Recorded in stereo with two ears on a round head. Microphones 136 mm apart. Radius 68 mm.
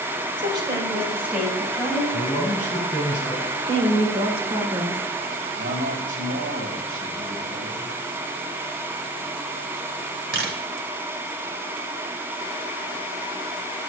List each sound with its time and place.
0.4 s a woman speaking: 35° right (ahead or behind), 2.5 m; by 2.0 s 5° left (ahead or behind), 3.5 m
2.1 s a man speaking: 15° left (ahead or behind), 4.5 m
3.7 s a woman speaking: 40° right (ahead or behind), 2 m
5.5 s a man speaking: 60° right (ahead or behind), 3 m
10.3 s a camera shutter: 75° right (ahead or behind), 1.6 m